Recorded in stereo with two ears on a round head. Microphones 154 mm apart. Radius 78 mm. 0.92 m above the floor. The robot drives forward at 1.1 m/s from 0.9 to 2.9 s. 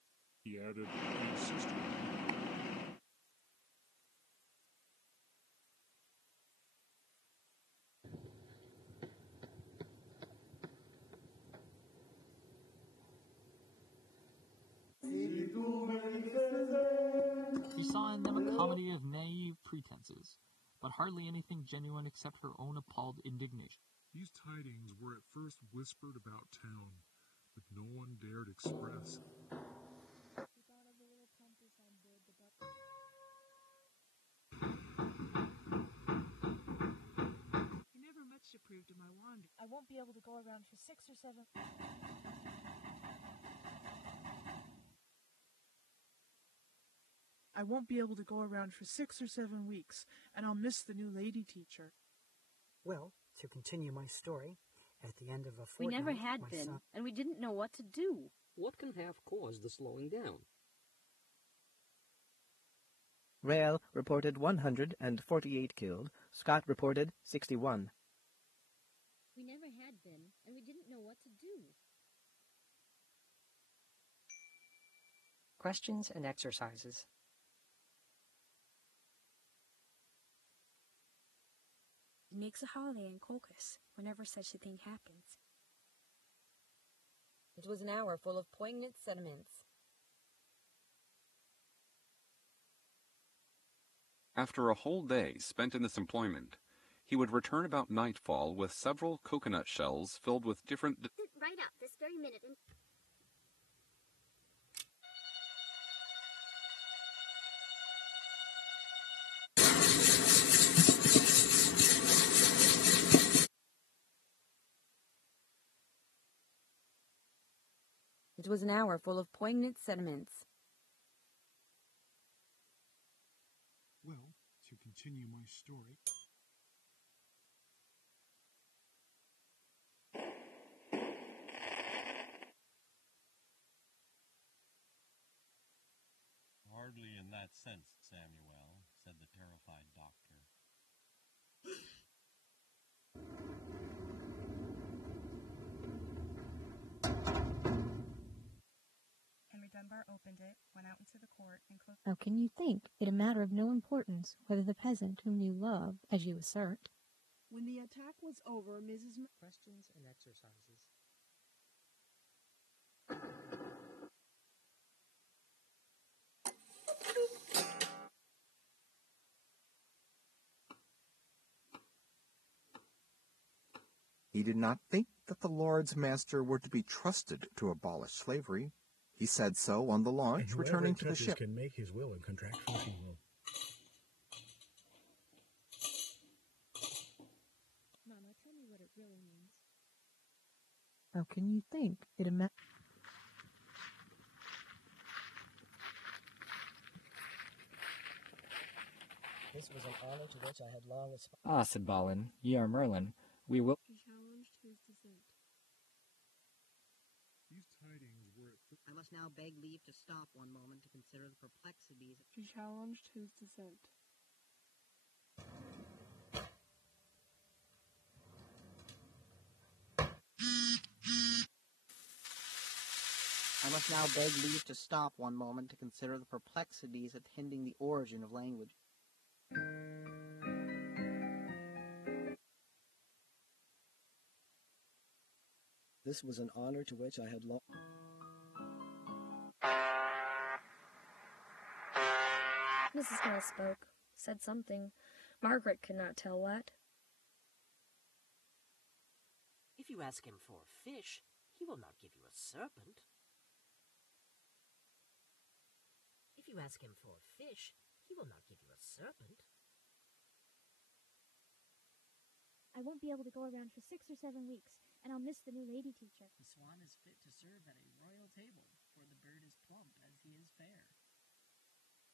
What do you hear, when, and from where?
0.5 s a man speaking: 40° right (ahead or behind); by 2.2 s 20° right (ahead or behind)
2.3 s a clap: 25° right (ahead or behind)
8.0 s running footsteps: 30° right (ahead or behind); by 14.9 s 20° right (ahead or behind)
15.0 s laughter: 20° left (ahead or behind)
17.8 s a man speaking: 30° right (ahead or behind)
24.1 s a man speaking: 75° left (ahead or behind)
28.6 s footsteps: 25° left (ahead or behind); by 30.5 s centre (ahead or behind)
30.6 s a woman speaking: 20° left (ahead or behind)
32.6 s a piano: 20° left (ahead or behind)
34.5 s hammering: 85° left
37.9 s a woman speaking: 60° left (ahead or behind)
39.6 s a woman speaking: 35° left (ahead or behind)
41.5 s knocking: 40° right (ahead or behind)
47.5 s a woman speaking: 60° right (ahead or behind)
52.9 s a man speaking: 15° right (ahead or behind)
55.8 s a woman speaking: 10° left (ahead or behind)
58.6 s a man speaking: 45° left (ahead or behind)
63.4 s a man speaking: 15° left (ahead or behind)
69.4 s a woman speaking: 30° left (ahead or behind)
74.3 s a chime: 85° left
75.6 s a man speaking: 10° right (ahead or behind)
82.3 s a woman speaking: 80° right
87.6 s a woman speaking: 25° right (ahead or behind)
94.4 s a man speaking: centre (ahead or behind)
101.2 s a woman speaking: 65° left (ahead or behind)
102.7 s a camera shutter: 70° right (ahead or behind)
105.0 s a violin: 80° left
109.6 s scissors: 70° left (ahead or behind)
118.4 s a woman speaking: 20° left (ahead or behind)
124.0 s a man speaking: 50° left (ahead or behind)
126.1 s a bell: 70° right (ahead or behind)
130.1 s a pop: 10° left (ahead or behind)
136.7 s a man speaking: 40° left (ahead or behind)
141.6 s a sneeze: 40° left (ahead or behind)
143.2 s a sliding door: 20° right (ahead or behind)
149.5 s a woman speaking: 60° left (ahead or behind)
152.1 s a woman speaking: 25° right (ahead or behind)
157.5 s a woman speaking: 45° right (ahead or behind)
159.4 s a man speaking: 20° left (ahead or behind)
163.1 s a cough: 15° left (ahead or behind)
166.4 s a chime: 40° right (ahead or behind)
170.7 s chopping: 30° left (ahead or behind)
174.3 s a man speaking: 15° right (ahead or behind)
180.4 s a man speaking: 60° right (ahead or behind)
182.5 s dishes clattering: 35° left (ahead or behind)
188.1 s a woman speaking: 40° left (ahead or behind)
191.1 s a woman speaking: 20° left (ahead or behind)
192.6 s footsteps: 85° left; by 200.5 s 25° left (ahead or behind)
199.5 s a man speaking: 30° right (ahead or behind)
201.4 s a man speaking: 35° left (ahead or behind)
203.8 s a woman speaking: 55° left (ahead or behind)
207.5 s a man speaking: 70° left (ahead or behind)
208.9 s a man speaking: 35° left (ahead or behind)
212.3 s a woman speaking: 10° right (ahead or behind)
215.4 s a drawer: 20° right (ahead or behind)
220.4 s a phone buzzing: 55° right (ahead or behind)
221.9 s keys jangling: 75° left (ahead or behind)
223.6 s a man speaking: 25° right (ahead or behind)
229.5 s a piano: 65° left (ahead or behind)
236.1 s a man speaking: 55° left (ahead or behind)
237.7 s a piano: 80° left
239.6 s a buzzer: 5° right (ahead or behind)
242.9 s a woman speaking: 45° left (ahead or behind)
249.8 s a man speaking: centre (ahead or behind)
256.4 s a man speaking: 85° left
262.7 s a woman speaking: 40° right (ahead or behind)
266.4 s a man speaking: 55° left (ahead or behind)